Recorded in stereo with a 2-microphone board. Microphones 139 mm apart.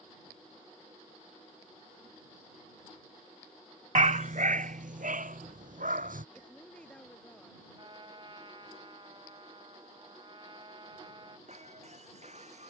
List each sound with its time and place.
4.0 s a dog barking: 60° right (ahead or behind); by 6.2 s 75° right (ahead or behind)
6.3 s a woman speaking: 10° left (ahead or behind)
7.8 s a trumpet: 40° right (ahead or behind)
11.5 s breaking glass: 55° right (ahead or behind)